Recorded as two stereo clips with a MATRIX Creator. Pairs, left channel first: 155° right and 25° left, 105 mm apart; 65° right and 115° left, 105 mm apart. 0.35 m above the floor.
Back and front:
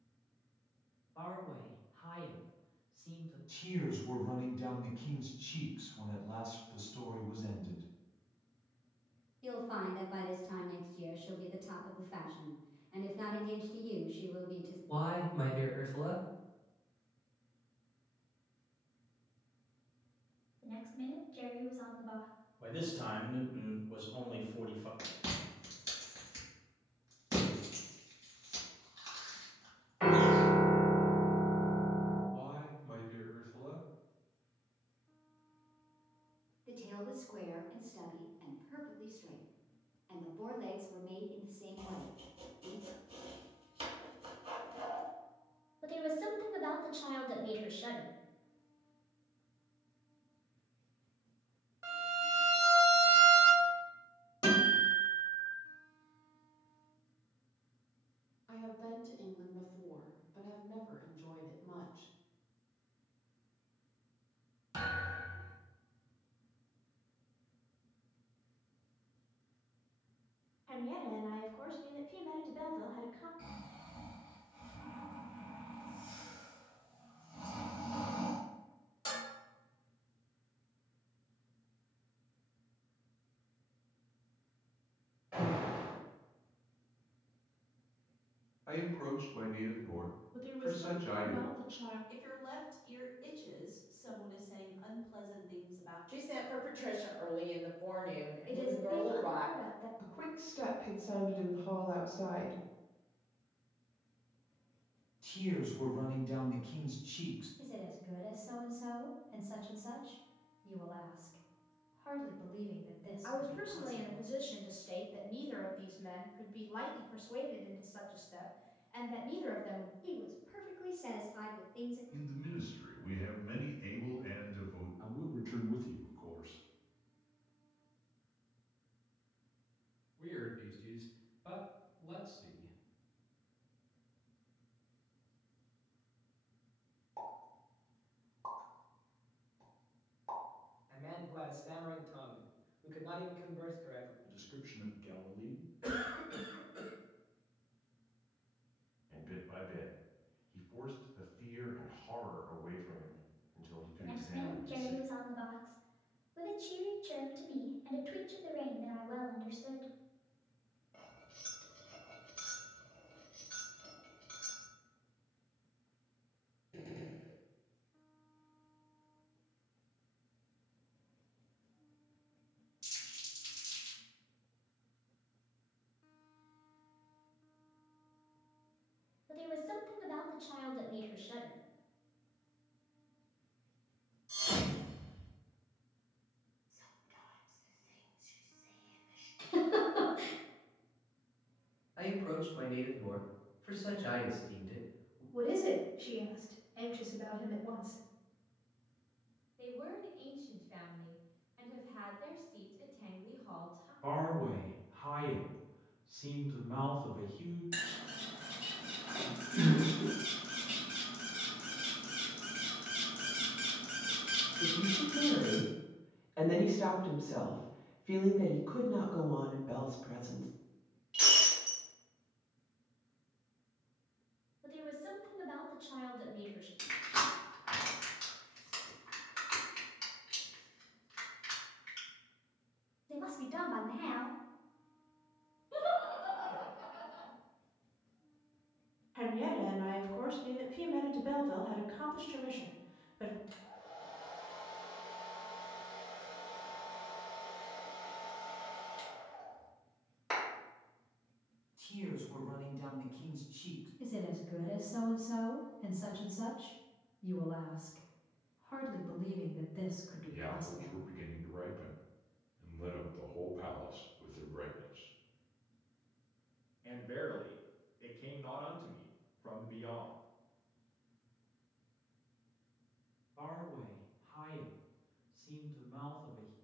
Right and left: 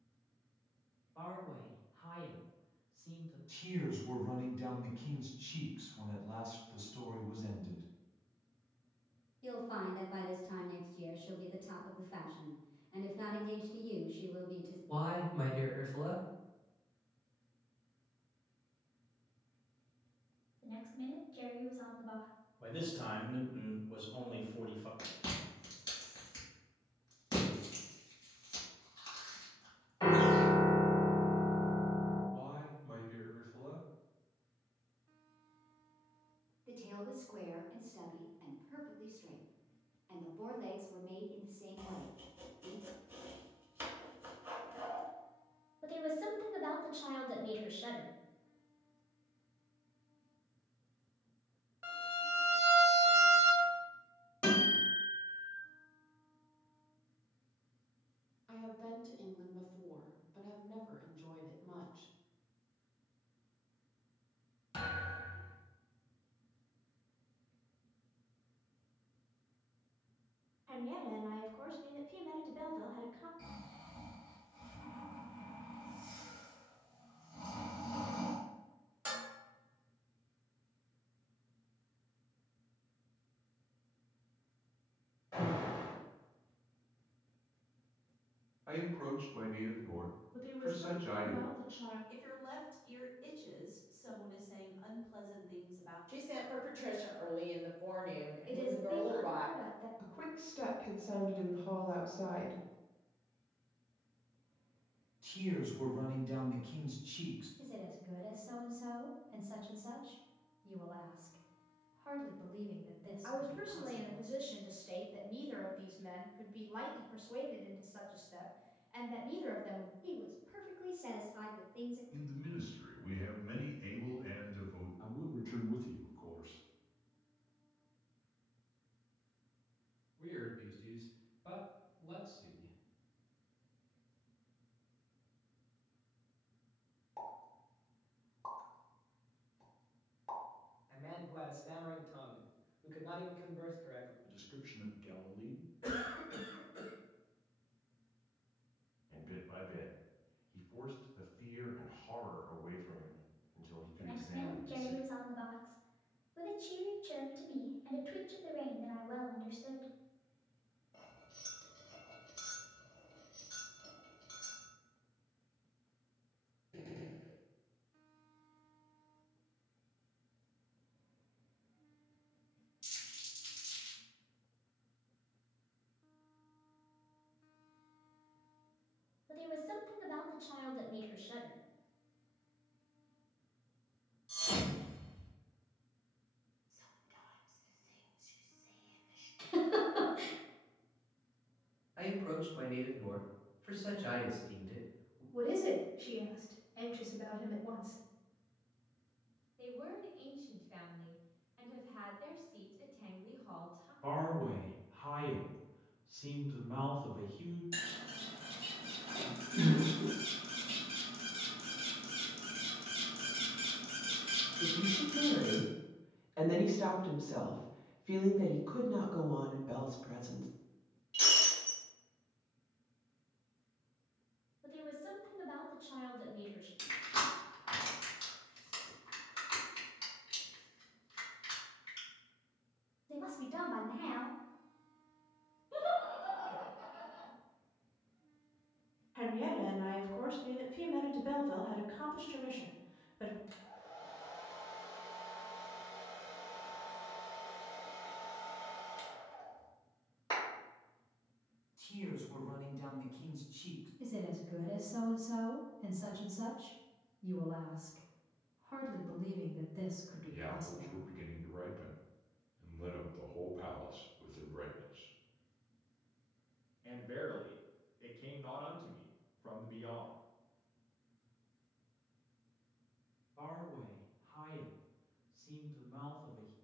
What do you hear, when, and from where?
1.1 s a man speaking: 110° right, 1.5 m; by 3.4 s 55° right, 1.9 m
3.5 s a man speaking: 115° right, 1.7 m
9.4 s a woman speaking: 60° right, 1.9 m
14.9 s a man speaking: 125° right, 1.1 m
20.6 s a woman speaking: 80° right, 1.7 m
22.6 s a man speaking: straight ahead, 1.1 m
25.0 s chewing: 30° right, 1.3 m
30.0 s a piano: 55° right, 1.5 m
32.3 s a man speaking: 80° right, 1.3 m
36.7 s a woman speaking: 75° left, 0.9 m
41.8 s chopping: 45° left, 0.7 m
45.8 s a woman speaking: 90° right, 1.4 m
51.8 s a violin: 60° left, 0.5 m
54.4 s a guitar: 140° right, 1.2 m
58.5 s a woman speaking: 140° right, 1.1 m
64.7 s a thud: 30° right, 0.9 m
70.7 s a woman speaking: 140° left, 0.9 m
73.4 s snoring: 45° right, 1.8 m
79.0 s dishes clattering: 175° right, 0.9 m
85.3 s an alarm: 45° right, 1.5 m
88.7 s a man speaking: 175° left, 1.1 m
90.3 s a woman speaking: 10° right, 1.4 m
92.1 s a woman speaking: 115° right, 1.6 m
96.1 s a woman speaking: 75° left, 1.0 m
98.5 s a woman speaking: 170° left, 0.8 m
100.0 s a woman speaking: 125° right, 0.9 m
105.2 s a man speaking: 140° left, 1.2 m
107.6 s a woman speaking: 60° left, 1.2 m
113.2 s a woman speaking: 160° left, 0.9 m
120.0 s a woman speaking: 140° left, 0.8 m
122.1 s a man speaking: 105° right, 1.6 m
125.0 s a man speaking: 30° right, 1.5 m
130.2 s a man speaking: 80° right, 1.9 m
137.2 s a pop: 25° left, 0.8 m
140.9 s a man speaking: 20° right, 0.9 m
144.2 s a man speaking: 25° left, 0.9 m
145.8 s a cough: 45° right, 1.7 m
149.1 s a man speaking: 55° right, 2.0 m
154.0 s a woman speaking: 15° right, 1.3 m
160.9 s cutlery clinking: 85° right, 0.5 m
166.7 s a gunshot: 70° left, 0.9 m
172.8 s crumpling: 30° right, 1.6 m
179.3 s a woman speaking: 75° right, 1.4 m
184.3 s a thud: 40° right, 1.4 m
186.7 s whispering: 80° left, 1.0 m
189.4 s a giggle: 160° right, 1.0 m
192.0 s a man speaking: 170° left, 1.7 m
195.3 s a woman speaking: 30° right, 1.9 m
199.6 s a woman speaking: 60° left, 1.4 m
204.0 s a man speaking: 85° left, 1.5 m
207.7 s a bird: 100° left, 0.5 m
214.6 s a woman speaking: 150° left, 1.0 m
221.1 s breaking glass: 60° right, 1.4 m
224.6 s a woman speaking: 45° right, 1.5 m
226.8 s crushing: 75° right, 1.7 m
233.1 s a woman speaking: 70° right, 1.1 m
235.7 s laughter: 145° left, 1.4 m
239.2 s a woman speaking: 30° right, 0.8 m
243.5 s a hair dryer: 125° right, 0.6 m
250.3 s a clap: 70° right, 1.5 m
251.8 s a man speaking: 30° right, 1.1 m
254.0 s a woman speaking: 140° left, 1.1 m
260.3 s a man speaking: 55° left, 1.0 m
266.8 s a man speaking: 105° right, 1.6 m
273.4 s a man speaking: 50° right, 1.5 m